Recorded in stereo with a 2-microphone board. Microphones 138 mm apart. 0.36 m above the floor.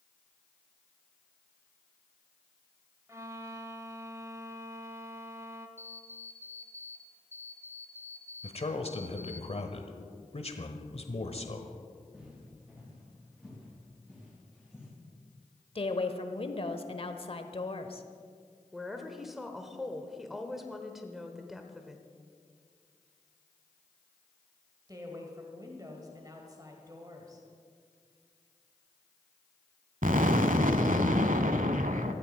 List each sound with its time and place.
3.1 s a violin: 20° right (ahead or behind), 0.8 m
5.8 s an alarm clock: 65° right (ahead or behind), 2.5 m
8.4 s a man speaking: 50° left (ahead or behind), 1.2 m
12.1 s footsteps: 5° right (ahead or behind), 5 m; by 14.9 s centre (ahead or behind), 8 m
15.8 s a woman speaking: 45° left (ahead or behind), 1.0 m
18.7 s a woman speaking: centre (ahead or behind), 1.2 m
24.9 s a woman speaking: 25° right (ahead or behind), 1.8 m
30.0 s an explosion: 75° right (ahead or behind), 0.9 m